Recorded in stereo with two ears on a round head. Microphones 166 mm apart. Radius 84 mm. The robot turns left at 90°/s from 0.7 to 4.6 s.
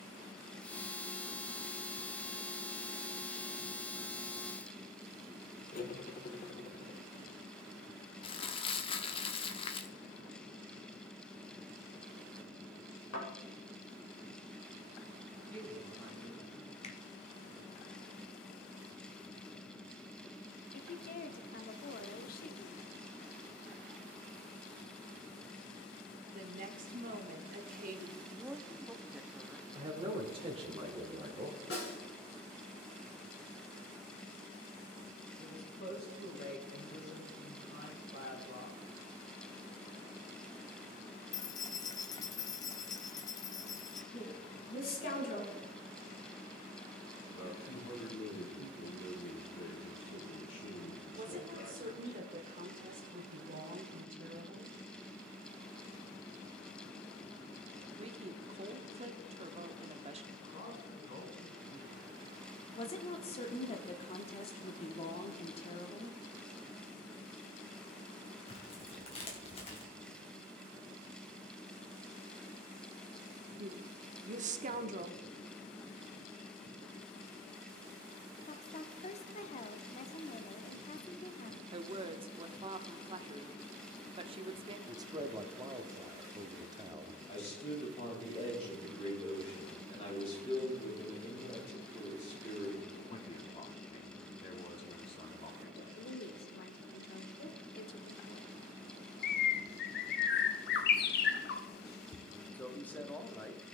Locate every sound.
5.7 s cutlery clinking: 50° left (ahead or behind), 0.8 m
8.2 s crumpling: 30° left (ahead or behind), 0.9 m
13.1 s a thud: 75° left (ahead or behind), 4.5 m
15.5 s a man speaking: 10° left (ahead or behind), 3 m
16.8 s a finger snap: 35° left (ahead or behind), 1.4 m
20.7 s a woman speaking: 50° left (ahead or behind), 0.9 m
26.3 s a woman speaking: 50° right (ahead or behind), 1.7 m
28.3 s a woman speaking: 5° right (ahead or behind), 0.7 m
29.7 s a man speaking: 30° right (ahead or behind), 1.7 m
31.7 s a snare drum: 60° left (ahead or behind), 4 m
35.4 s a woman speaking: 60° left (ahead or behind), 4.5 m
41.3 s keys jangling: 20° left (ahead or behind), 0.7 m
44.1 s a woman speaking: 50° left (ahead or behind), 4 m
47.3 s a man speaking: 80° left, 3 m
51.1 s a woman speaking: 45° right (ahead or behind), 1.9 m
58.0 s a woman speaking: 35° right (ahead or behind), 0.8 m
60.3 s a man speaking: 75° left (ahead or behind), 4.5 m
62.8 s a woman speaking: 35° left (ahead or behind), 0.9 m
68.5 s tearing paper: 30° left (ahead or behind), 2.5 m
73.6 s a woman speaking: 40° right (ahead or behind), 0.9 m
78.5 s a woman speaking: 40° left (ahead or behind), 0.9 m
81.7 s a woman speaking: 30° right (ahead or behind), 0.8 m
84.9 s a man speaking: 20° right (ahead or behind), 1.0 m
87.3 s a man speaking: 35° left (ahead or behind), 3.5 m
93.1 s a man speaking: 30° left (ahead or behind), 1.1 m
95.6 s a woman speaking: 55° left (ahead or behind), 1.5 m
99.2 s a bird: 60° left (ahead or behind), 0.9 m
102.5 s a man speaking: 10° left (ahead or behind), 0.9 m